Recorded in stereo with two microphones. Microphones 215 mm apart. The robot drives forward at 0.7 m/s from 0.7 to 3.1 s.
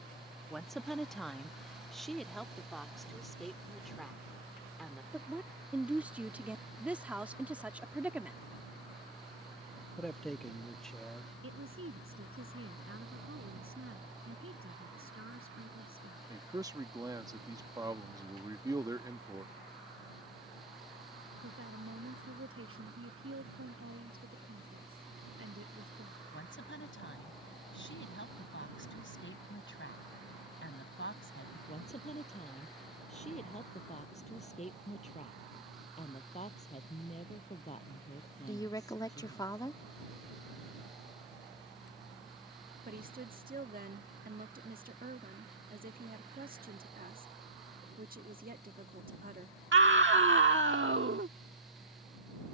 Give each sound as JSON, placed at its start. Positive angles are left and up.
{"t": 0.5, "sound": "a woman speaking", "side_deg": 0}
{"t": 5.1, "sound": "a woman speaking", "side_deg": -5}
{"t": 10.0, "sound": "a man speaking", "side_deg": 5}
{"t": 11.4, "sound": "a woman speaking", "side_deg": -80}
{"t": 16.3, "sound": "a man speaking", "side_deg": -15}
{"t": 21.4, "sound": "a woman speaking", "side_deg": -80}
{"t": 26.3, "sound": "a woman speaking", "side_deg": 60}
{"t": 31.7, "sound": "a woman speaking", "side_deg": 30}
{"t": 38.5, "sound": "a woman speaking", "side_deg": 15}
{"t": 42.9, "sound": "a woman speaking", "side_deg": -40}
{"t": 49.7, "sound": "a scream", "side_deg": -60}